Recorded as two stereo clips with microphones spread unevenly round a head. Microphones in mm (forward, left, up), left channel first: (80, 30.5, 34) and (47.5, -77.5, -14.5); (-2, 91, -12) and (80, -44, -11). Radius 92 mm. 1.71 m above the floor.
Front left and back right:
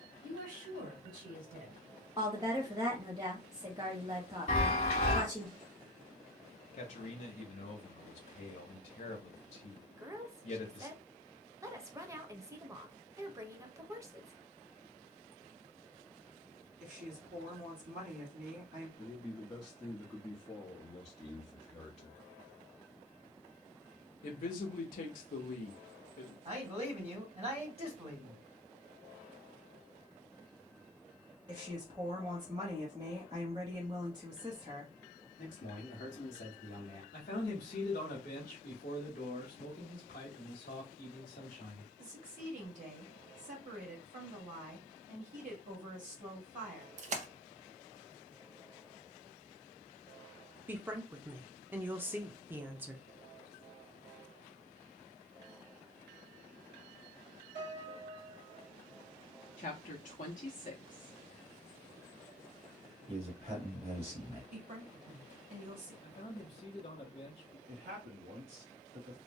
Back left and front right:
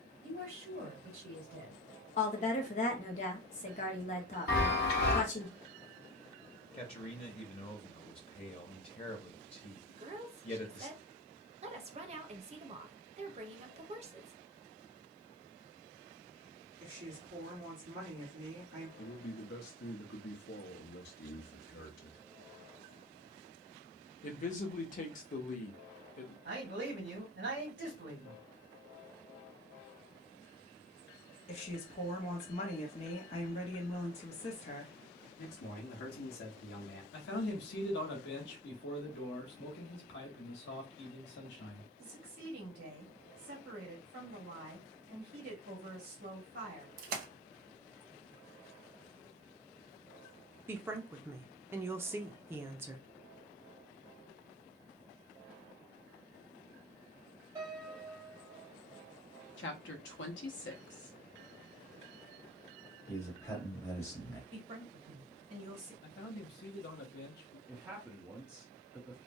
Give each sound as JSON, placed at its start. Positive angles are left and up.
{"t": 0.2, "sound": "a woman speaking", "azimuth_deg": -115, "distance_m": 1.7}
{"t": 2.2, "sound": "a woman speaking", "azimuth_deg": 175, "distance_m": 0.8}
{"t": 4.5, "sound": "a chime", "azimuth_deg": 105, "distance_m": 0.9}
{"t": 6.7, "sound": "a man speaking", "azimuth_deg": 65, "distance_m": 0.7}
{"t": 9.9, "sound": "a woman speaking", "azimuth_deg": -25, "distance_m": 0.8}
{"t": 16.8, "sound": "a woman speaking", "azimuth_deg": -95, "distance_m": 1.3}
{"t": 19.0, "sound": "a man speaking", "azimuth_deg": 155, "distance_m": 0.8}
{"t": 24.2, "sound": "a man speaking", "azimuth_deg": 80, "distance_m": 0.7}
{"t": 26.4, "sound": "a man speaking", "azimuth_deg": -65, "distance_m": 1.6}
{"t": 31.5, "sound": "a woman speaking", "azimuth_deg": 175, "distance_m": 0.7}
{"t": 35.4, "sound": "a man speaking", "azimuth_deg": 100, "distance_m": 0.8}
{"t": 37.1, "sound": "a man speaking", "azimuth_deg": 115, "distance_m": 1.1}
{"t": 42.0, "sound": "a woman speaking", "azimuth_deg": -90, "distance_m": 1.5}
{"t": 47.0, "sound": "a splash", "azimuth_deg": -75, "distance_m": 0.5}
{"t": 50.7, "sound": "a woman speaking", "azimuth_deg": 0, "distance_m": 0.5}
{"t": 57.5, "sound": "a piano", "azimuth_deg": -115, "distance_m": 1.9}
{"t": 59.6, "sound": "a woman speaking", "azimuth_deg": 120, "distance_m": 0.8}
{"t": 63.1, "sound": "a man speaking", "azimuth_deg": -160, "distance_m": 1.0}
{"t": 64.5, "sound": "a woman speaking", "azimuth_deg": -110, "distance_m": 1.8}
{"t": 66.0, "sound": "a man speaking", "azimuth_deg": 110, "distance_m": 0.7}
{"t": 67.7, "sound": "a man speaking", "azimuth_deg": -140, "distance_m": 0.8}